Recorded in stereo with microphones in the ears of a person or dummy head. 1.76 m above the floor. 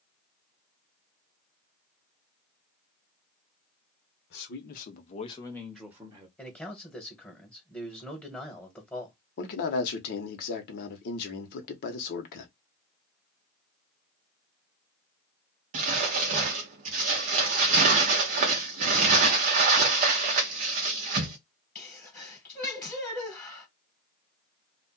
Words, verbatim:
The sweetness of the voice of an angel from heaven. In accounts of this occurrence, there is no denial of the fall. One cannot ascertain the exact amount of injury inflicted by the sword cut.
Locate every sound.
4.3 s a man speaking: 65° left (ahead or behind), 1.3 m; by 6.3 s 25° right (ahead or behind), 0.9 m
6.4 s a man speaking: 15° left (ahead or behind), 1.4 m
9.4 s a man speaking: 60° left (ahead or behind), 1.1 m
15.7 s crumpling: 40° right (ahead or behind), 0.6 m
21.8 s a sneeze: 10° left (ahead or behind), 1.5 m